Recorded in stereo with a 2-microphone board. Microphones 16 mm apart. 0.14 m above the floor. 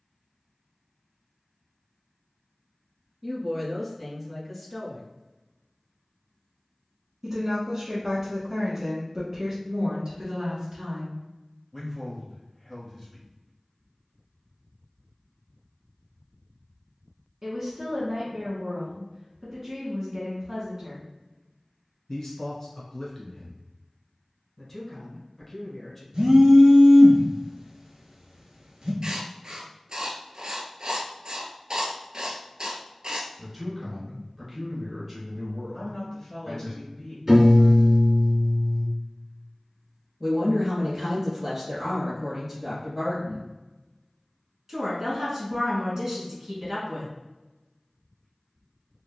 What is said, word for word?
You bore those things like a stoic. He did not go straight back to the Clarendon, but Pierce warned for the last time. Wingfold held his peace. It was still a nightmare world, but the dream was getting pleasanter. These thoughts uplifted him. The toucan, peculiar to... The toucan, peculiar to the New World. I'm not the fellow to be beat. We wonder how many kinds of flesh there are, according to Doctor Barton. Sure, they'll have to borrow more dishes to keep it up with.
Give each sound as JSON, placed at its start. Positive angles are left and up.
{"t": 3.2, "sound": "a woman speaking", "side_deg": -15, "distance_m": 1.4}
{"t": 7.2, "sound": "a woman speaking", "side_deg": -25, "distance_m": 1.1}
{"t": 9.7, "sound": "a woman speaking", "side_deg": -45, "distance_m": 1.7}
{"t": 11.7, "sound": "a man speaking", "side_deg": 0, "distance_m": 1.5}
{"t": 17.4, "sound": "a woman speaking", "side_deg": -25, "distance_m": 1.3}
{"t": 22.1, "sound": "a man speaking", "side_deg": 30, "distance_m": 1.3}
{"t": 24.6, "sound": "a man speaking", "side_deg": 10, "distance_m": 1.3}
{"t": 26.1, "sound": "a phone buzzing", "side_deg": -60, "distance_m": 1.1}
{"t": 29.0, "sound": "writing", "side_deg": -60, "distance_m": 0.6}
{"t": 33.4, "sound": "a man speaking", "side_deg": -5, "distance_m": 2.0}
{"t": 35.7, "sound": "a woman speaking", "side_deg": 35, "distance_m": 2.0}
{"t": 37.3, "sound": "a piano", "side_deg": -20, "distance_m": 1.8}
{"t": 40.2, "sound": "a woman speaking", "side_deg": -15, "distance_m": 1.8}
{"t": 44.7, "sound": "a woman speaking", "side_deg": -30, "distance_m": 1.3}